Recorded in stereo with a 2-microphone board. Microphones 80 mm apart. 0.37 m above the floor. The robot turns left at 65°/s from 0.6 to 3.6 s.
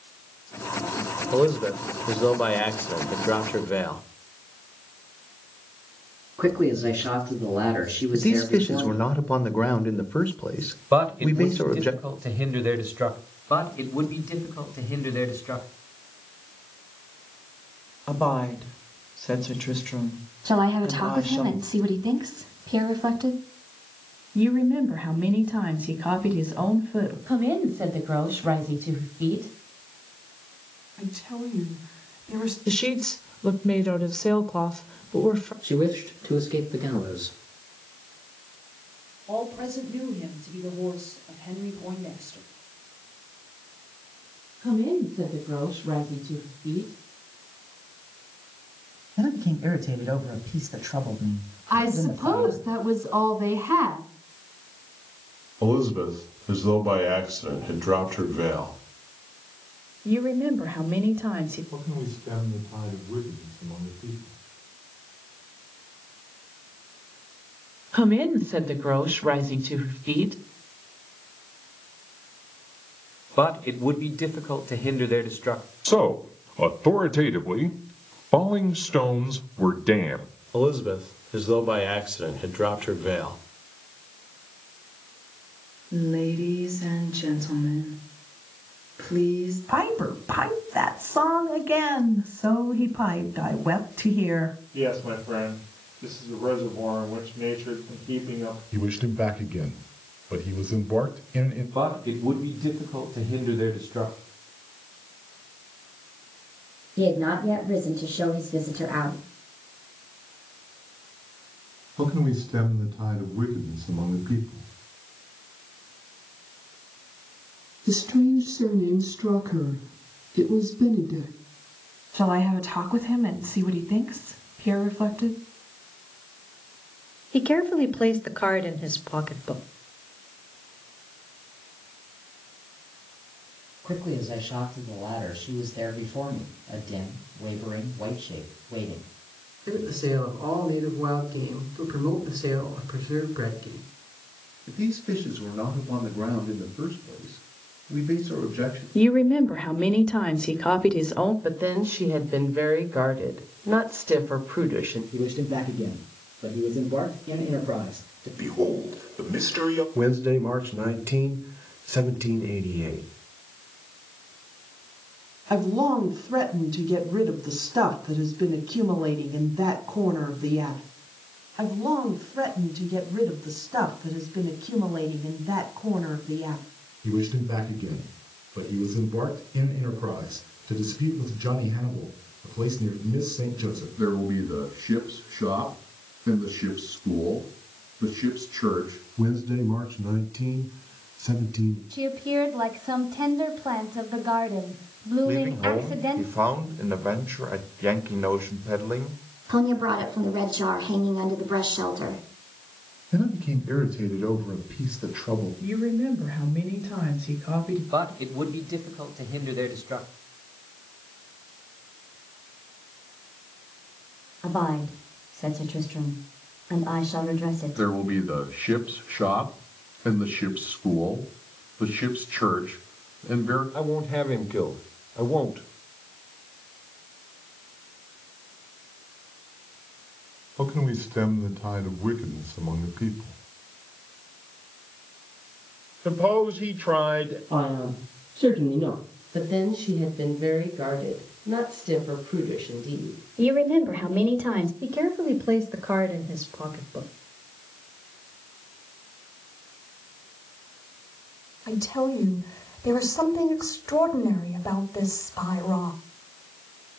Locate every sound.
1.3 s a man speaking: 15° right (ahead or behind), 0.9 m; by 4.0 s 25° left (ahead or behind), 0.9 m
6.4 s a man speaking: 35° right (ahead or behind), 5.5 m
8.1 s a man speaking: 20° left (ahead or behind), 1.0 m
10.9 s a man speaking: 30° right (ahead or behind), 1.6 m
13.5 s a man speaking: 35° left (ahead or behind), 2.0 m
18.1 s a woman speaking: 5° left (ahead or behind), 1.6 m
20.4 s a woman speaking: 60° right (ahead or behind), 2 m
24.4 s a woman speaking: 20° right (ahead or behind), 2 m
27.3 s a woman speaking: 30° right (ahead or behind), 1.5 m
31.0 s a woman speaking: 10° right (ahead or behind), 2.5 m
32.7 s a woman speaking: 5° left (ahead or behind), 0.9 m
35.6 s a man speaking: 55° right (ahead or behind), 5 m
39.3 s a woman speaking: 40° right (ahead or behind), 7 m
44.6 s a woman speaking: 50° right (ahead or behind), 4 m
49.2 s a man speaking: 50° right (ahead or behind), 2 m
51.7 s a woman speaking: 35° right (ahead or behind), 2.5 m
55.6 s a man speaking: 50° right (ahead or behind), 1.9 m
60.0 s a woman speaking: 30° right (ahead or behind), 1.2 m
61.7 s a man speaking: 55° right (ahead or behind), 7.5 m
67.9 s a woman speaking: 25° right (ahead or behind), 1.1 m
73.4 s a man speaking: 30° left (ahead or behind), 0.8 m
75.8 s a man speaking: centre (ahead or behind), 1.0 m
80.5 s a man speaking: 10° right (ahead or behind), 1.4 m
85.9 s a woman speaking: 40° right (ahead or behind), 6 m
89.7 s a woman speaking: 30° right (ahead or behind), 2.5 m
94.7 s a man speaking: 50° right (ahead or behind), 7 m
98.7 s a man speaking: 15° right (ahead or behind), 1.5 m
101.8 s a man speaking: 60° right (ahead or behind), 2.5 m
107.0 s a woman speaking: 35° right (ahead or behind), 4.5 m
112.0 s a man speaking: 75° right (ahead or behind), 4 m
117.9 s a woman speaking: 40° right (ahead or behind), 3 m
122.1 s a woman speaking: 30° right (ahead or behind), 3 m
127.3 s a woman speaking: 15° left (ahead or behind), 1.0 m
133.8 s a man speaking: 60° right (ahead or behind), 8 m
139.7 s a man speaking: 60° right (ahead or behind), 4.5 m
144.7 s a man speaking: 40° right (ahead or behind), 5.5 m
148.9 s a woman speaking: 10° left (ahead or behind), 0.8 m
151.4 s a woman speaking: 30° right (ahead or behind), 1.2 m
155.1 s a man speaking: 70° right (ahead or behind), 4 m
158.4 s a man speaking: 40° right (ahead or behind), 1.6 m
159.9 s a man speaking: 30° right (ahead or behind), 1.6 m
165.5 s a woman speaking: 60° right (ahead or behind), 3.5 m
171.6 s a woman speaking: 55° right (ahead or behind), 3 m
177.0 s a man speaking: 60° right (ahead or behind), 4 m
184.0 s a man speaking: 55° right (ahead or behind), 4 m
189.2 s a man speaking: 50° right (ahead or behind), 3.5 m
191.9 s a woman speaking: 60° right (ahead or behind), 2 m
195.2 s a man speaking: 30° right (ahead or behind), 1.3 m
199.5 s a woman speaking: 65° right (ahead or behind), 3.5 m
203.1 s a man speaking: 15° right (ahead or behind), 1.6 m
205.6 s a woman speaking: 20° right (ahead or behind), 5 m
207.9 s a man speaking: 50° right (ahead or behind), 1.7 m
214.4 s a woman speaking: 5° right (ahead or behind), 1.8 m
217.8 s a man speaking: 20° right (ahead or behind), 1.7 m
223.7 s a man speaking: 5° left (ahead or behind), 1.3 m
230.6 s a man speaking: 25° right (ahead or behind), 1.4 m
236.1 s a man speaking: 20° right (ahead or behind), 1.3 m
237.5 s a man speaking: 60° right (ahead or behind), 6.5 m
239.3 s a woman speaking: 60° right (ahead or behind), 6.5 m
243.4 s a woman speaking: 25° right (ahead or behind), 1.7 m
244.8 s a woman speaking: 40° right (ahead or behind), 1.1 m
251.7 s a woman speaking: 45° left (ahead or behind), 1.7 m